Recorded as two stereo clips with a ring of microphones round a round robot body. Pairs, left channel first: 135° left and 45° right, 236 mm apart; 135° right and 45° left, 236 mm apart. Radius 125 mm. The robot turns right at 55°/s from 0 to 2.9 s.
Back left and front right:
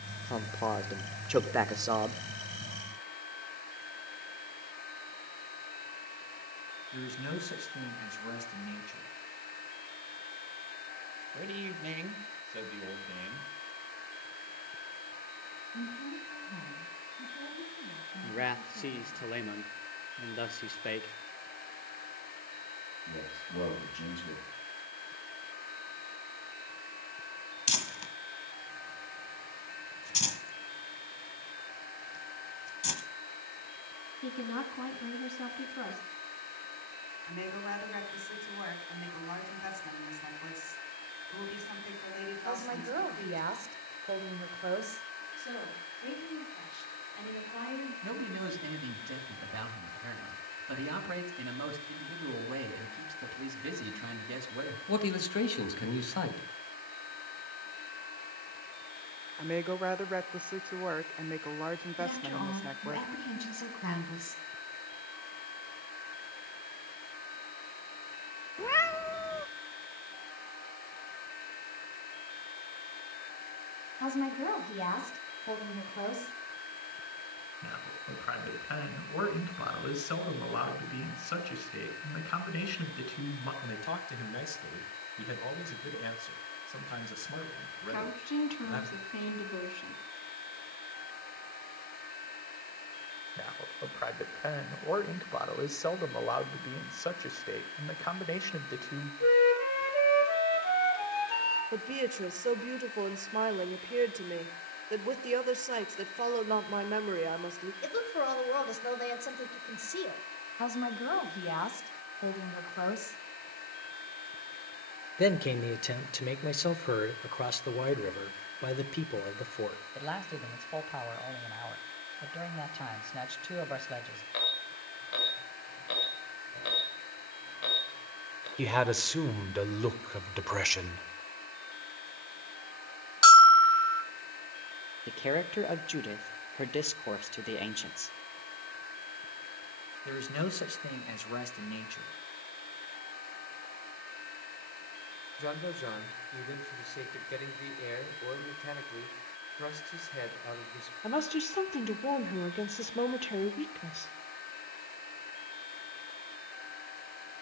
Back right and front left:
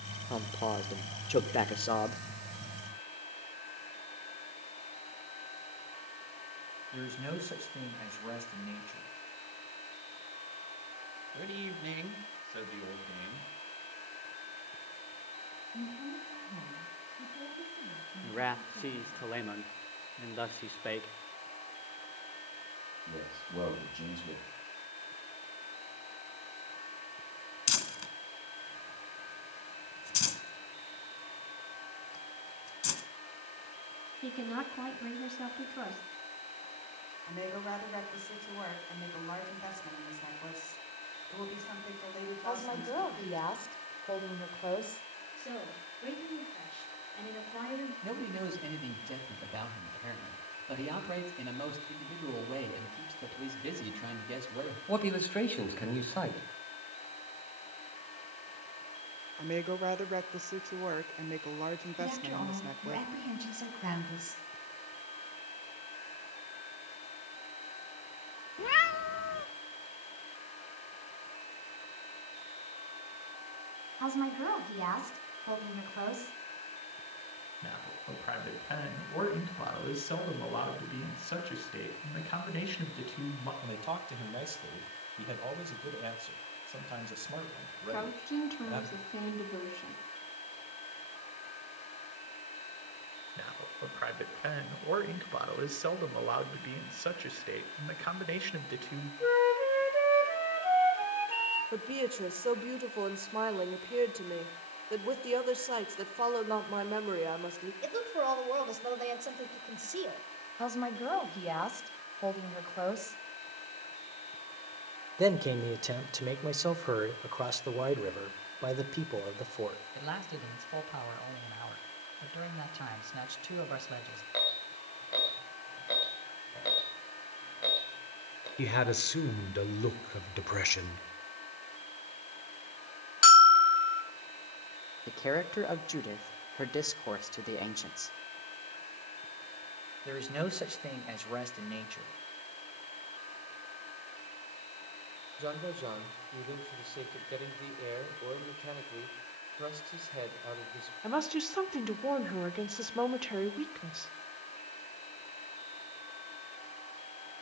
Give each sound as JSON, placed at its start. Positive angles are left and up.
{"t": 0.3, "sound": "a man speaking", "azimuth_deg": 175, "distance_m": 1.0}
{"t": 6.9, "sound": "a man speaking", "azimuth_deg": 125, "distance_m": 3.0}
{"t": 11.3, "sound": "a man speaking", "azimuth_deg": 15, "distance_m": 2.5}
{"t": 15.7, "sound": "a woman speaking", "azimuth_deg": 120, "distance_m": 4.5}
{"t": 18.2, "sound": "a man speaking", "azimuth_deg": 150, "distance_m": 1.0}
{"t": 23.1, "sound": "a man speaking", "azimuth_deg": 120, "distance_m": 9.0}
{"t": 27.7, "sound": "crumpling", "azimuth_deg": -165, "distance_m": 1.5}
{"t": 34.2, "sound": "a woman speaking", "azimuth_deg": 140, "distance_m": 4.0}
{"t": 37.3, "sound": "a woman speaking", "azimuth_deg": 150, "distance_m": 3.5}
{"t": 42.5, "sound": "a woman speaking", "azimuth_deg": -70, "distance_m": 1.6}
{"t": 45.4, "sound": "a woman speaking", "azimuth_deg": 140, "distance_m": 8.0}
{"t": 48.0, "sound": "a man speaking", "azimuth_deg": -20, "distance_m": 3.0}
{"t": 54.9, "sound": "a man speaking", "azimuth_deg": 140, "distance_m": 2.0}
{"t": 59.4, "sound": "a woman speaking", "azimuth_deg": 35, "distance_m": 0.9}
{"t": 62.0, "sound": "a woman speaking", "azimuth_deg": 100, "distance_m": 3.0}
{"t": 68.6, "sound": "a cat meowing", "azimuth_deg": -150, "distance_m": 0.5}
{"t": 74.0, "sound": "a woman speaking", "azimuth_deg": 75, "distance_m": 4.0}
{"t": 77.6, "sound": "a man speaking", "azimuth_deg": 160, "distance_m": 4.0}
{"t": 83.6, "sound": "a man speaking", "azimuth_deg": 110, "distance_m": 3.0}
{"t": 87.9, "sound": "a woman speaking", "azimuth_deg": 145, "distance_m": 3.0}
{"t": 93.4, "sound": "a man speaking", "azimuth_deg": 60, "distance_m": 1.6}
{"t": 99.2, "sound": "a flute", "azimuth_deg": 125, "distance_m": 4.0}
{"t": 101.7, "sound": "a woman speaking", "azimuth_deg": -10, "distance_m": 1.5}
{"t": 107.8, "sound": "a woman speaking", "azimuth_deg": 100, "distance_m": 1.8}
{"t": 110.6, "sound": "a woman speaking", "azimuth_deg": 135, "distance_m": 2.0}
{"t": 115.2, "sound": "a man speaking", "azimuth_deg": 115, "distance_m": 1.3}
{"t": 120.0, "sound": "a man speaking", "azimuth_deg": 50, "distance_m": 1.8}
{"t": 124.3, "sound": "an alarm", "azimuth_deg": 150, "distance_m": 7.0}
{"t": 128.6, "sound": "a man speaking", "azimuth_deg": -135, "distance_m": 1.2}
{"t": 133.2, "sound": "a bell", "azimuth_deg": -165, "distance_m": 1.8}
{"t": 135.1, "sound": "a man speaking", "azimuth_deg": 165, "distance_m": 0.9}
{"t": 140.1, "sound": "a man speaking", "azimuth_deg": 130, "distance_m": 1.7}
{"t": 145.4, "sound": "a man speaking", "azimuth_deg": 110, "distance_m": 1.9}
{"t": 151.0, "sound": "a woman speaking", "azimuth_deg": 130, "distance_m": 1.3}